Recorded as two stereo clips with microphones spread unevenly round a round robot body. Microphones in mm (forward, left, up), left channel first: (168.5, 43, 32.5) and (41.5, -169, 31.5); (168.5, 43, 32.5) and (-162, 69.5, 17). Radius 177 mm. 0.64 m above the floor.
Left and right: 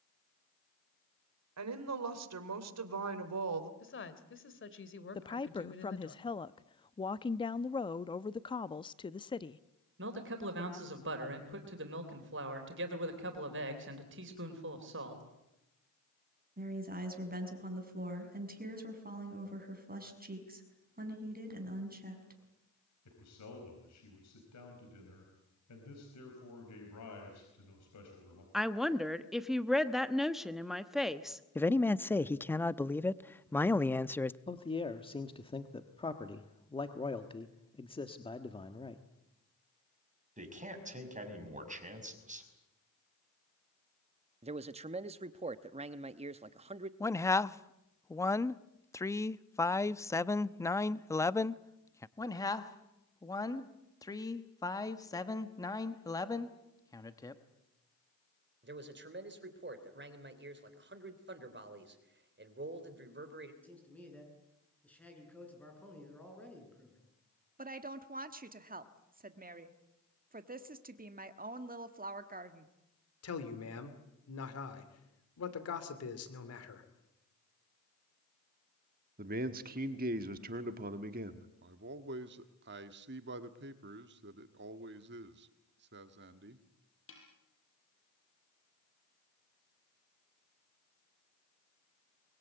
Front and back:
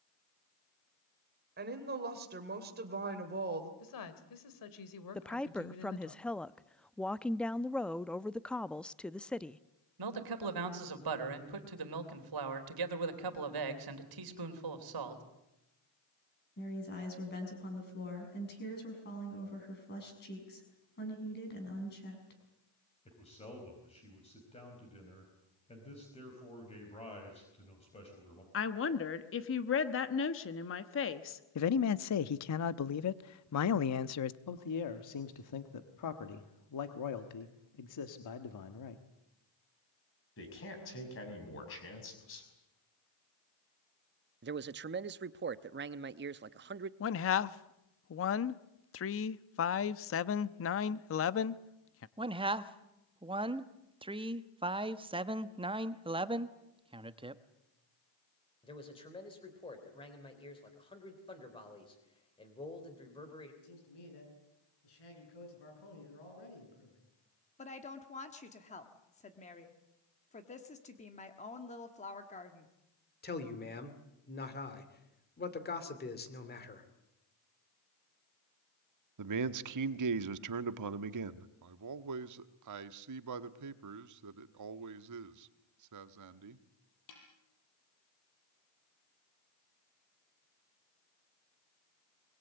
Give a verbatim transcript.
And in the lustre most divine of all, besides, this is such easy work. The piper from his hillock, walking down the road over the cobbles to the city. Melt a couple of ounces of butter and put to the milk and flour, together with a couple of eggs and a teaspoonful of salt. Mary's eyes were bent upon the floor, and tears were falling over her flushed cheeks, unheeded and unchecked. It was seldom that she would sit down to dinner, and this therefore gave rise to no special remark. I wondered if he read that notion in my face. If any man say he cannot believe it, my only answer is, Pothier seems to think that property, like royalty, exists by divine right. They can't take any more chances. There was a tremendous report that rang in my ears like a hundred... One half, one, three, five, seven, nine, eleven. One half, one, three, five, seven, nine, eleven. Counted Tip. There was a tremendous report that rang in my ears like a hundred thunder volleys and rolled and reverberated. It seems to me that the shaggy coats of our ponies are already improving. But I don't want you to help, said Mary, for this is to be my own little flower garden. Tell you, ma'am, not I. What the gossip is, no matter. The man's keen gaze was turned upon him again. I've always, I see by the papers that it always is, says Andy.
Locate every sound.
1.6 s a woman speaking: 125° right, 2.5 m
3.8 s a woman speaking: 20° left, 2.5 m
5.2 s a woman speaking: 85° left, 0.5 m
10.0 s a man speaking: 170° right, 3 m
16.6 s a woman speaking: 70° right, 6 m
23.1 s a man speaking: 65° left, 4.5 m
28.5 s a woman speaking: 35° right, 1.1 m
31.6 s a man speaking: 20° right, 0.8 m
34.5 s a man speaking: 5° right, 1.4 m
40.4 s a man speaking: 60° right, 5.5 m
44.4 s a man speaking: 165° right, 0.7 m
47.0 s a man speaking: 15° right, 0.7 m
52.2 s a man speaking: 125° left, 1.0 m
58.6 s a man speaking: 80° right, 3.5 m
63.6 s a man speaking: 25° right, 8.5 m
67.6 s a woman speaking: 75° right, 1.5 m
73.2 s a man speaking: 55° left, 2.5 m
79.2 s a man speaking: 175° right, 1.1 m
81.6 s a man speaking: 165° right, 1.1 m
87.1 s a snare drum: 25° left, 8 m